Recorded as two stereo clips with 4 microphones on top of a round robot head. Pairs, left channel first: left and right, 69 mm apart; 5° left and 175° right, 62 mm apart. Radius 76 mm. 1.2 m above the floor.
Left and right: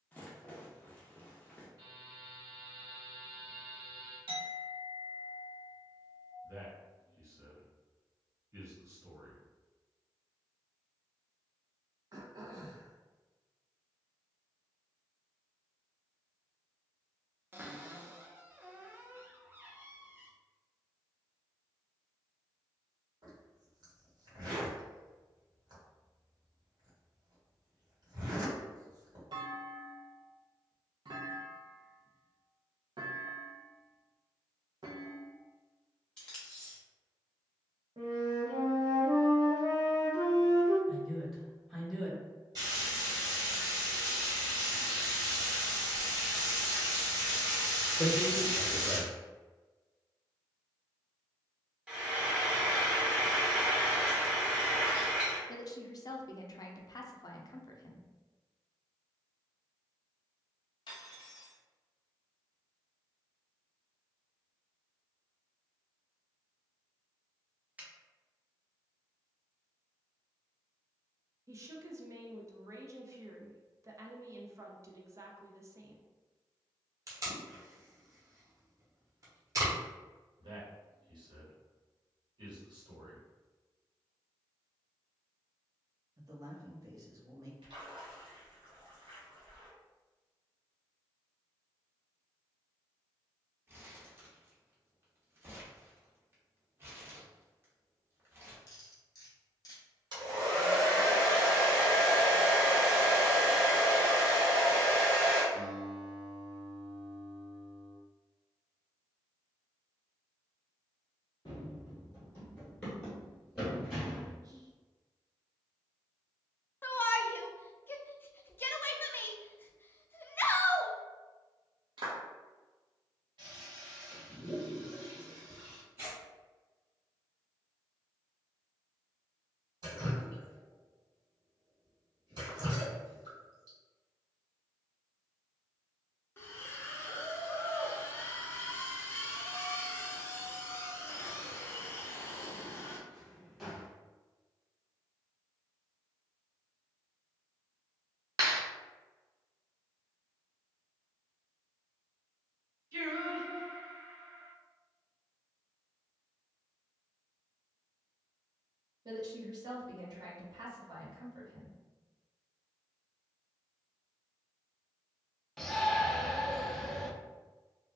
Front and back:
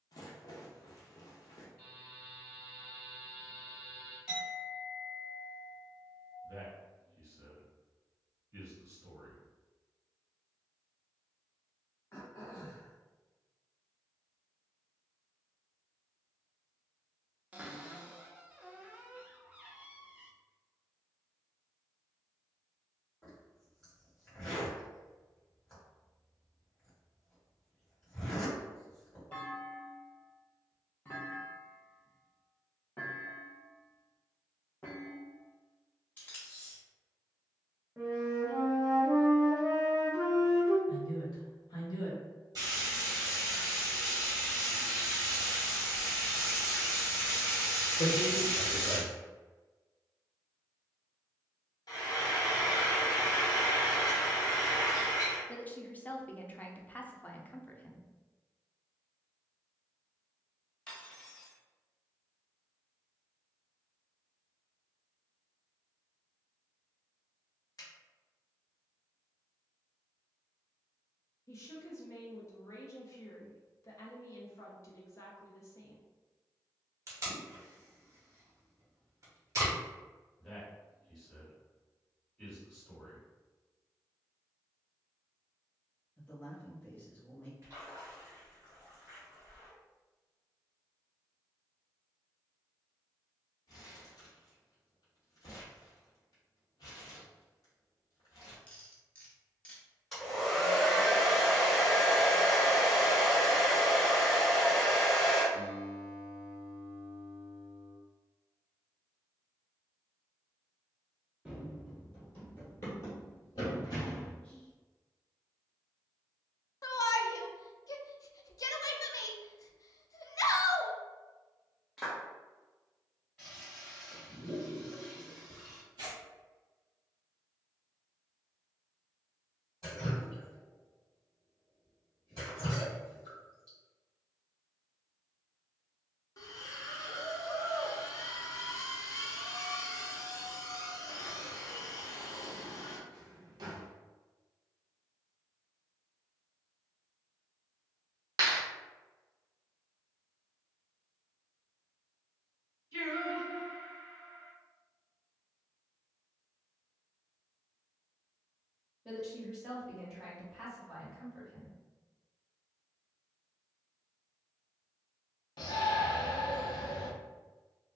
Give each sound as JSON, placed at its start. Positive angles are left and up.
{"t": 0.1, "sound": "a rattle", "azimuth_deg": 20, "distance_m": 0.6}
{"t": 1.8, "sound": "a buzzer", "azimuth_deg": -70, "distance_m": 1.4}
{"t": 4.3, "sound": "a clink", "azimuth_deg": -95, "distance_m": 1.3}
{"t": 6.4, "sound": "a man speaking", "azimuth_deg": -140, "distance_m": 1.2}
{"t": 12.1, "sound": "throat clearing", "azimuth_deg": -60, "distance_m": 0.7}
{"t": 17.5, "sound": "a cupboard door", "azimuth_deg": -125, "distance_m": 0.7}
{"t": 23.2, "sound": "a zipper", "azimuth_deg": -80, "distance_m": 1.6}
{"t": 29.3, "sound": "a clunk", "azimuth_deg": -70, "distance_m": 0.6}
{"t": 36.2, "sound": "tape being pulled", "azimuth_deg": 25, "distance_m": 0.6}
{"t": 38.0, "sound": "a flute", "azimuth_deg": -100, "distance_m": 0.7}
{"t": 40.9, "sound": "a man speaking", "azimuth_deg": -5, "distance_m": 1.4}
{"t": 42.5, "sound": "frying", "azimuth_deg": -130, "distance_m": 1.2}
{"t": 48.0, "sound": "a man speaking", "azimuth_deg": 10, "distance_m": 0.8}
{"t": 51.9, "sound": "frying", "azimuth_deg": -15, "distance_m": 1.2}
{"t": 55.5, "sound": "a woman speaking", "azimuth_deg": 65, "distance_m": 0.6}
{"t": 60.9, "sound": "cutlery clinking", "azimuth_deg": 75, "distance_m": 0.9}
{"t": 67.8, "sound": "a finger snap", "azimuth_deg": -20, "distance_m": 0.9}
{"t": 71.5, "sound": "a woman speaking", "azimuth_deg": -45, "distance_m": 0.6}
{"t": 77.1, "sound": "tape being pulled", "azimuth_deg": -130, "distance_m": 1.0}
{"t": 80.4, "sound": "a man speaking", "azimuth_deg": -75, "distance_m": 1.5}
{"t": 86.2, "sound": "a man speaking", "azimuth_deg": -60, "distance_m": 1.0}
{"t": 87.6, "sound": "a splash", "azimuth_deg": -110, "distance_m": 0.6}
{"t": 93.7, "sound": "crumpling", "azimuth_deg": -35, "distance_m": 1.1}
{"t": 98.7, "sound": "cutlery clinking", "azimuth_deg": 70, "distance_m": 0.6}
{"t": 100.1, "sound": "a hair dryer", "azimuth_deg": -80, "distance_m": 1.5}
{"t": 105.5, "sound": "a guitar", "azimuth_deg": -145, "distance_m": 1.1}
{"t": 111.5, "sound": "running footsteps", "azimuth_deg": 120, "distance_m": 1.2}
{"t": 114.4, "sound": "whispering", "azimuth_deg": -70, "distance_m": 0.7}
{"t": 116.8, "sound": "a shout", "azimuth_deg": 30, "distance_m": 0.5}
{"t": 122.0, "sound": "a clap", "azimuth_deg": -85, "distance_m": 0.8}
{"t": 123.4, "sound": "a toilet flushing", "azimuth_deg": -80, "distance_m": 1.7}
{"t": 126.0, "sound": "tearing paper", "azimuth_deg": -150, "distance_m": 1.3}
{"t": 129.8, "sound": "dripping", "azimuth_deg": -75, "distance_m": 1.8}
{"t": 136.4, "sound": "a splash", "azimuth_deg": 30, "distance_m": 0.6}
{"t": 143.1, "sound": "a drawer", "azimuth_deg": 180, "distance_m": 0.7}
{"t": 148.4, "sound": "a clap", "azimuth_deg": -140, "distance_m": 0.6}
{"t": 152.9, "sound": "singing", "azimuth_deg": -50, "distance_m": 1.5}
{"t": 159.1, "sound": "a woman speaking", "azimuth_deg": -95, "distance_m": 1.3}
{"t": 165.6, "sound": "a shout", "azimuth_deg": 5, "distance_m": 0.6}